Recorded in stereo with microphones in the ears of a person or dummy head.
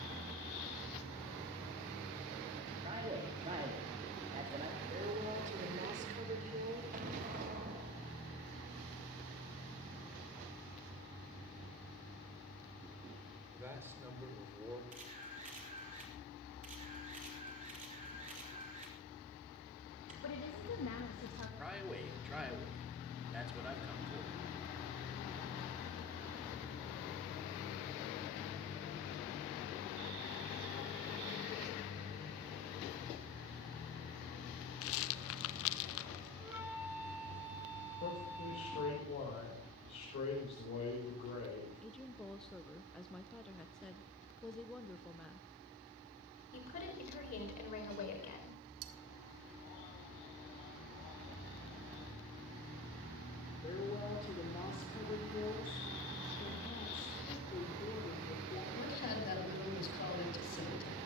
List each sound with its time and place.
2.8 s a man speaking: 35° right (ahead or behind), 2 m
4.9 s a woman speaking: 45° right (ahead or behind), 3.5 m
6.9 s an explosion: 45° right (ahead or behind), 1.7 m
13.5 s a man speaking: 15° right (ahead or behind), 4.5 m
14.9 s a camera shutter: 40° right (ahead or behind), 3 m
20.2 s a woman speaking: 80° left, 2 m
21.6 s a man speaking: 5° right (ahead or behind), 3 m
34.8 s a rattle: 80° left, 1.1 m
36.4 s a flute: 10° right (ahead or behind), 4.5 m
38.0 s a man speaking: 45° left (ahead or behind), 5.5 m
41.8 s a woman speaking: centre (ahead or behind), 0.7 m
46.5 s a woman speaking: 45° left (ahead or behind), 4 m
48.8 s cutlery clinking: 75° right (ahead or behind), 1.6 m
53.6 s a woman speaking: 30° left (ahead or behind), 3 m
58.7 s a woman speaking: 55° left (ahead or behind), 8 m